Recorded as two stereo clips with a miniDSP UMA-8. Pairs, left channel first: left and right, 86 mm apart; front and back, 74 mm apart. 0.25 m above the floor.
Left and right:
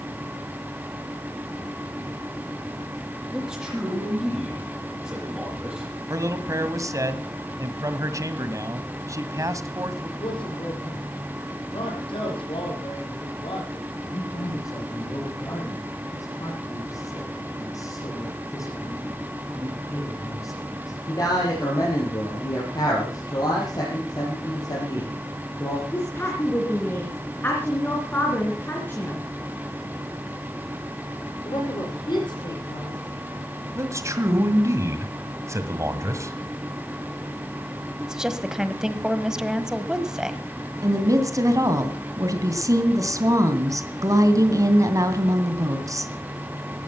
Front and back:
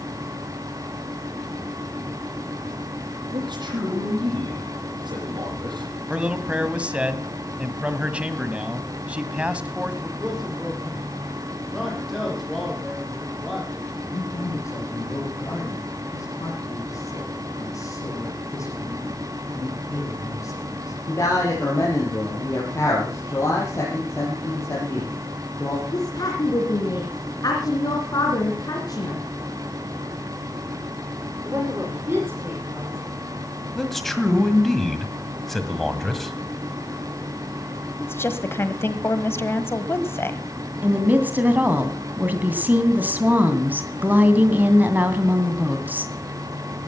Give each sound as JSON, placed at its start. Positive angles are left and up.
{"t": 3.3, "sound": "a man speaking", "azimuth_deg": -175, "distance_m": 9.5}
{"t": 6.1, "sound": "a man speaking", "azimuth_deg": -115, "distance_m": 1.4}
{"t": 10.2, "sound": "a man speaking", "azimuth_deg": 90, "distance_m": 8.0}
{"t": 14.1, "sound": "a man speaking", "azimuth_deg": 40, "distance_m": 8.5}
{"t": 21.1, "sound": "a man speaking", "azimuth_deg": 50, "distance_m": 6.5}
{"t": 25.9, "sound": "a woman speaking", "azimuth_deg": 25, "distance_m": 4.0}
{"t": 31.4, "sound": "a woman speaking", "azimuth_deg": 120, "distance_m": 7.5}
{"t": 33.8, "sound": "a man speaking", "azimuth_deg": -85, "distance_m": 1.7}
{"t": 38.0, "sound": "a woman speaking", "azimuth_deg": -15, "distance_m": 1.4}
{"t": 40.8, "sound": "a woman speaking", "azimuth_deg": -120, "distance_m": 2.5}